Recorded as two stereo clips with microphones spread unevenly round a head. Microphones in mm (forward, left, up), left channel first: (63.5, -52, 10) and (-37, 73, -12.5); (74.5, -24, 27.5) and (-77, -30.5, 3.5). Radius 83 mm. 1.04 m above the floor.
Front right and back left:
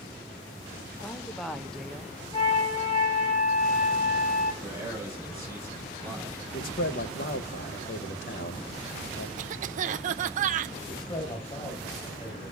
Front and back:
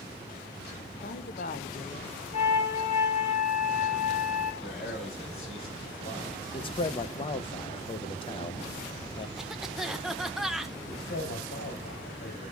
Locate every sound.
1.0 s a woman speaking: 40° left, 0.7 m
2.3 s a flute: 60° left, 4.5 m
4.6 s a man speaking: 55° left, 7.5 m
6.5 s a man speaking: 50° right, 0.8 m
9.4 s a cough: 100° left, 0.5 m
10.9 s a man speaking: 15° left, 4 m